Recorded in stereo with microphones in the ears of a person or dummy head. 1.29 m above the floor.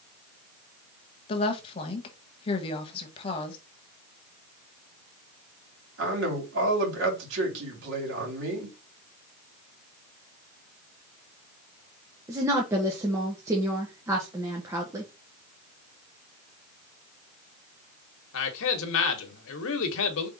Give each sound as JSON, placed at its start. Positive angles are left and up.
{"t": 1.3, "sound": "a woman speaking", "side_deg": 30, "distance_m": 1.3}
{"t": 6.0, "sound": "a man speaking", "side_deg": -75, "distance_m": 2.5}
{"t": 12.3, "sound": "a woman speaking", "side_deg": -20, "distance_m": 1.0}
{"t": 18.3, "sound": "a man speaking", "side_deg": 70, "distance_m": 1.2}